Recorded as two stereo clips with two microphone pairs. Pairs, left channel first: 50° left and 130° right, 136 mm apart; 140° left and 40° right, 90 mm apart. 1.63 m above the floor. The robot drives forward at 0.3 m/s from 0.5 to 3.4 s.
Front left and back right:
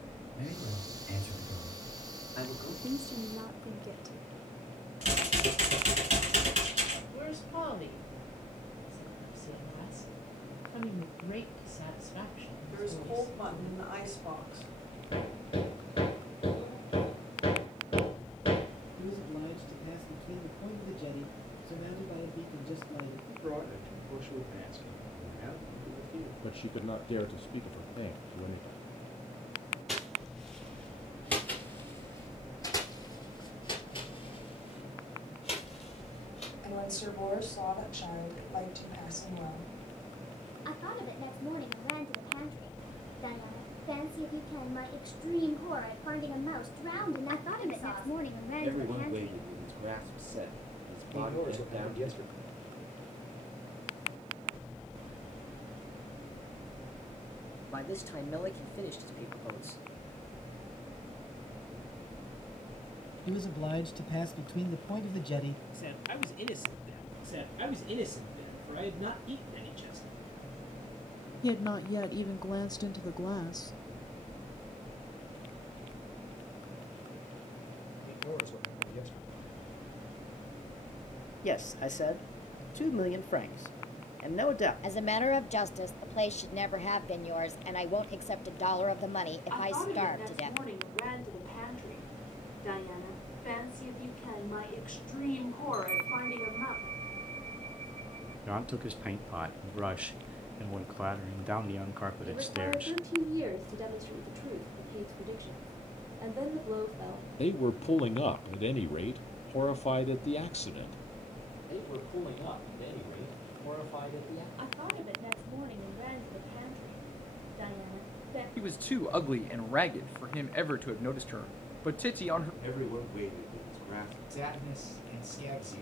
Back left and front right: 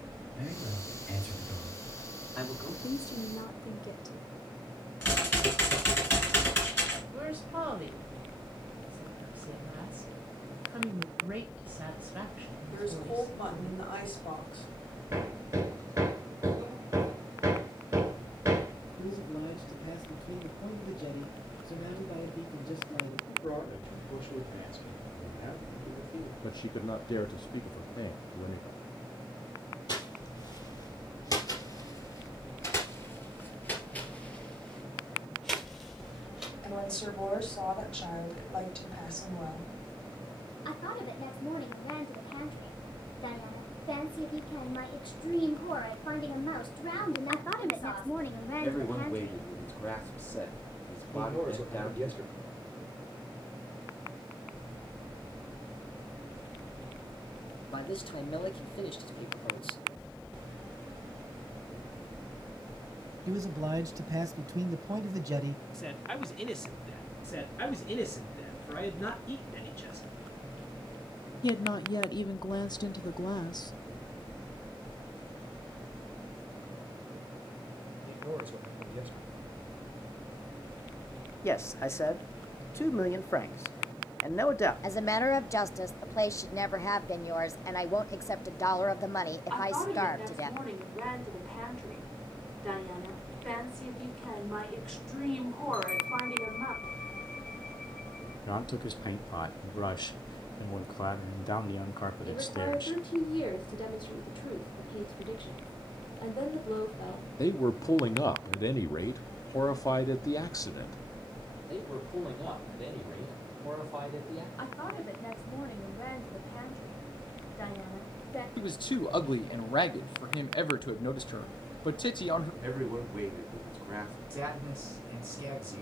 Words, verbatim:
Very well, answered the dog. I will go. Please do not think it. Where's Polly? said Percy at last, coming with great satisfaction. There's a hold button in the icebox. He was obliged to pass between the point of the jetty, surmounted by a beacon just lighted. Brought it before she would pass me. But she could not dare to speak of her pain to anybody. And when Sir Bors saw that child, it liked him passing well. I thought of it next morning and ran to the pantry. Then I fancy if you can my extreme horror at finding a mouse drowned, and I thought of it next morning and ran Everyone to the pantry. Everyone waited with his grasp set, his body bent down yesterday. By this time, Melek had finished his paper boats. He was obliged to pass between the point of the jetty. He said, I was innocent then. He said, I was innocent then, for I had not eaten any chestnut. He had not yet even glanced into the glass. He ignores what happened yesterday. Yes, I said, two million francs. And no doubt. As a matter of justice, the place should never have been yours, and I won't accept a dollar of the money if I, I starve to death. I morning and ran to the pantry. Diana, fancy if you can my extreme horror at finding a mouse. John took his paint pot and brush and went clattering down the uncarpeted it stairs. It thirteen years to demonstrate the truth of Kate's predictions, and then the blow fell. They were pulling up, at any rate, horrified at the accident. They were pulling up, at any rate. Horrified at the act. I thought of it next morning and ran to the pantry. Diana, that she was too ugly and ragged for him ever to have noticed her. But Titty on her. Everyone waited with his graphic sadness and Skaggsy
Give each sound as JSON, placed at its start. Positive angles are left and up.
{"t": 0.4, "sound": "a man speaking", "azimuth_deg": 55, "distance_m": 5.5}
{"t": 2.8, "sound": "a woman speaking", "azimuth_deg": 170, "distance_m": 0.9}
{"t": 5.0, "sound": "typing on a keyboard", "azimuth_deg": -160, "distance_m": 2.5}
{"t": 7.1, "sound": "a woman speaking", "azimuth_deg": 30, "distance_m": 1.6}
{"t": 12.7, "sound": "a woman speaking", "azimuth_deg": 150, "distance_m": 5.0}
{"t": 15.1, "sound": "hammering", "azimuth_deg": 15, "distance_m": 2.5}
{"t": 19.0, "sound": "a man speaking", "azimuth_deg": 100, "distance_m": 2.0}
{"t": 23.3, "sound": "a man speaking", "azimuth_deg": 150, "distance_m": 3.5}
{"t": 26.4, "sound": "a man speaking", "azimuth_deg": 100, "distance_m": 0.6}
{"t": 29.9, "sound": "footsteps", "azimuth_deg": 140, "distance_m": 2.5}
{"t": 36.6, "sound": "a woman speaking", "azimuth_deg": 60, "distance_m": 5.5}
{"t": 40.6, "sound": "a woman speaking", "azimuth_deg": 110, "distance_m": 3.0}
{"t": 47.3, "sound": "a woman speaking", "azimuth_deg": 75, "distance_m": 1.3}
{"t": 48.6, "sound": "a man speaking", "azimuth_deg": -155, "distance_m": 3.0}
{"t": 51.1, "sound": "a man speaking", "azimuth_deg": 65, "distance_m": 4.5}
{"t": 57.7, "sound": "a man speaking", "azimuth_deg": 125, "distance_m": 1.2}
{"t": 63.3, "sound": "a man speaking", "azimuth_deg": 5, "distance_m": 0.9}
{"t": 65.7, "sound": "a man speaking", "azimuth_deg": 55, "distance_m": 0.8}
{"t": 67.2, "sound": "a man speaking", "azimuth_deg": -165, "distance_m": 3.0}
{"t": 71.4, "sound": "a woman speaking", "azimuth_deg": 110, "distance_m": 0.7}
{"t": 78.0, "sound": "a man speaking", "azimuth_deg": 30, "distance_m": 1.5}
{"t": 81.4, "sound": "a man speaking", "azimuth_deg": 80, "distance_m": 0.7}
{"t": 84.8, "sound": "a woman speaking", "azimuth_deg": 85, "distance_m": 0.5}
{"t": 89.5, "sound": "a woman speaking", "azimuth_deg": 55, "distance_m": 5.5}
{"t": 95.7, "sound": "a bell", "azimuth_deg": -150, "distance_m": 0.8}
{"t": 98.5, "sound": "a man speaking", "azimuth_deg": 150, "distance_m": 0.8}
{"t": 102.3, "sound": "a woman speaking", "azimuth_deg": 165, "distance_m": 1.9}
{"t": 107.4, "sound": "a man speaking", "azimuth_deg": 90, "distance_m": 0.7}
{"t": 111.7, "sound": "a man speaking", "azimuth_deg": 55, "distance_m": 4.5}
{"t": 114.6, "sound": "a woman speaking", "azimuth_deg": -170, "distance_m": 1.3}
{"t": 118.6, "sound": "a man speaking", "azimuth_deg": 130, "distance_m": 0.8}
{"t": 122.6, "sound": "a man speaking", "azimuth_deg": 25, "distance_m": 3.0}
{"t": 124.3, "sound": "a man speaking", "azimuth_deg": 25, "distance_m": 4.0}